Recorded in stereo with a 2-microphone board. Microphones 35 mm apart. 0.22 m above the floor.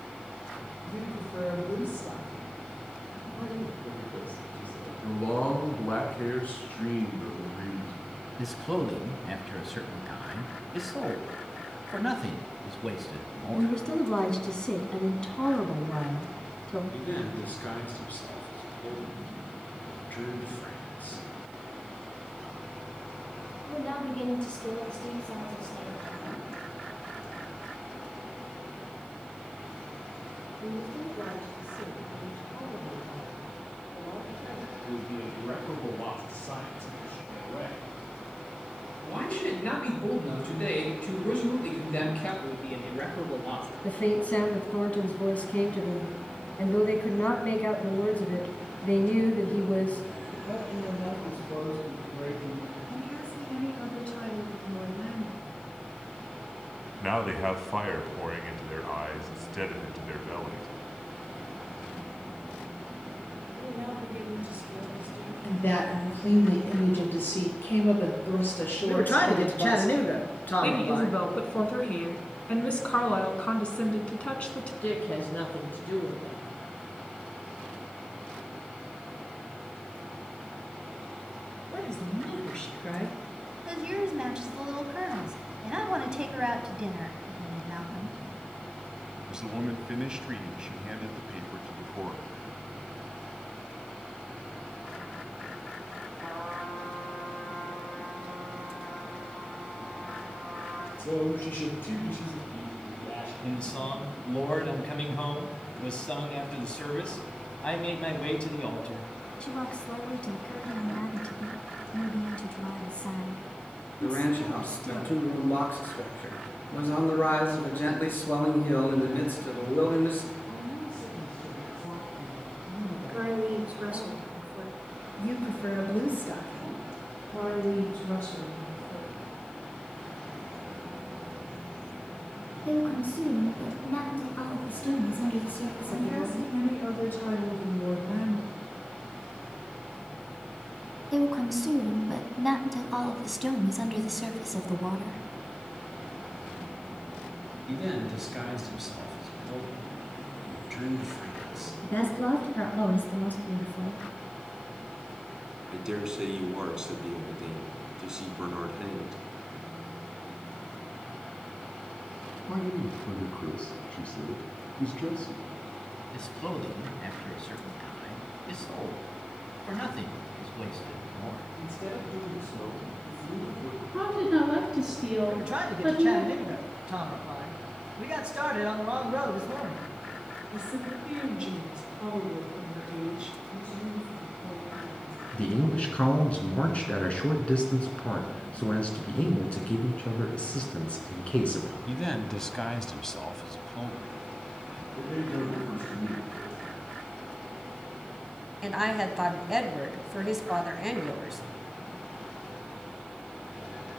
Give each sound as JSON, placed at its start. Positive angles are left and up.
{"t": 0.8, "sound": "a woman speaking", "side_deg": 75, "distance_m": 7.0}
{"t": 3.4, "sound": "a man speaking", "side_deg": 55, "distance_m": 7.5}
{"t": 5.0, "sound": "a man speaking", "side_deg": 45, "distance_m": 3.0}
{"t": 8.4, "sound": "a man speaking", "side_deg": 0, "distance_m": 1.0}
{"t": 13.6, "sound": "a woman speaking", "side_deg": 20, "distance_m": 1.6}
{"t": 16.9, "sound": "a man speaking", "side_deg": 55, "distance_m": 3.5}
{"t": 23.6, "sound": "a woman speaking", "side_deg": 30, "distance_m": 3.5}
{"t": 30.6, "sound": "a woman speaking", "side_deg": 70, "distance_m": 5.0}
{"t": 34.8, "sound": "a man speaking", "side_deg": 80, "distance_m": 6.5}
{"t": 39.0, "sound": "a man speaking", "side_deg": 35, "distance_m": 5.0}
{"t": 42.4, "sound": "a man speaking", "side_deg": 25, "distance_m": 3.0}
{"t": 43.8, "sound": "a woman speaking", "side_deg": 45, "distance_m": 1.7}
{"t": 50.5, "sound": "a man speaking", "side_deg": 60, "distance_m": 5.0}
{"t": 52.9, "sound": "a woman speaking", "side_deg": 35, "distance_m": 2.5}
{"t": 57.0, "sound": "a man speaking", "side_deg": 0, "distance_m": 1.5}
{"t": 63.5, "sound": "a woman speaking", "side_deg": -45, "distance_m": 3.0}
{"t": 65.4, "sound": "a woman speaking", "side_deg": 70, "distance_m": 4.0}
{"t": 68.9, "sound": "a man speaking", "side_deg": 60, "distance_m": 2.5}
{"t": 70.6, "sound": "a woman speaking", "side_deg": 35, "distance_m": 2.0}
{"t": 74.8, "sound": "a woman speaking", "side_deg": 60, "distance_m": 3.0}
{"t": 81.7, "sound": "a woman speaking", "side_deg": 25, "distance_m": 3.0}
{"t": 83.7, "sound": "a woman speaking", "side_deg": -25, "distance_m": 1.6}
{"t": 89.3, "sound": "a man speaking", "side_deg": -20, "distance_m": 1.0}
{"t": 96.2, "sound": "a trumpet", "side_deg": 70, "distance_m": 3.5}
{"t": 101.0, "sound": "a man speaking", "side_deg": 75, "distance_m": 7.0}
{"t": 103.4, "sound": "a man speaking", "side_deg": 30, "distance_m": 1.8}
{"t": 109.4, "sound": "a woman speaking", "side_deg": 35, "distance_m": 1.5}
{"t": 114.0, "sound": "a man speaking", "side_deg": 70, "distance_m": 3.0}
{"t": 120.5, "sound": "a woman speaking", "side_deg": 60, "distance_m": 5.0}
{"t": 123.1, "sound": "a woman speaking", "side_deg": -40, "distance_m": 3.0}
{"t": 125.2, "sound": "a woman speaking", "side_deg": 60, "distance_m": 3.0}
{"t": 127.3, "sound": "a woman speaking", "side_deg": 80, "distance_m": 5.0}
{"t": 132.7, "sound": "a woman speaking", "side_deg": 60, "distance_m": 2.0}
{"t": 135.9, "sound": "a woman speaking", "side_deg": 75, "distance_m": 7.0}
{"t": 141.1, "sound": "a woman speaking", "side_deg": 0, "distance_m": 1.4}
{"t": 147.7, "sound": "a man speaking", "side_deg": 0, "distance_m": 4.5}
{"t": 151.8, "sound": "a woman speaking", "side_deg": 60, "distance_m": 3.0}
{"t": 155.7, "sound": "a man speaking", "side_deg": -15, "distance_m": 2.0}
{"t": 162.5, "sound": "a man speaking", "side_deg": 35, "distance_m": 1.7}
{"t": 166.1, "sound": "a man speaking", "side_deg": 25, "distance_m": 1.6}
{"t": 171.6, "sound": "a man speaking", "side_deg": 75, "distance_m": 5.5}
{"t": 173.9, "sound": "a woman speaking", "side_deg": -5, "distance_m": 2.5}
{"t": 175.3, "sound": "a man speaking", "side_deg": -30, "distance_m": 1.6}
{"t": 180.5, "sound": "a woman speaking", "side_deg": -15, "distance_m": 2.5}
{"t": 183.5, "sound": "a woman speaking", "side_deg": 65, "distance_m": 7.0}
{"t": 185.3, "sound": "a man speaking", "side_deg": 35, "distance_m": 2.5}
{"t": 191.9, "sound": "a man speaking", "side_deg": 15, "distance_m": 1.0}
{"t": 195.0, "sound": "a man speaking", "side_deg": 50, "distance_m": 4.5}
{"t": 198.6, "sound": "a woman speaking", "side_deg": -5, "distance_m": 1.3}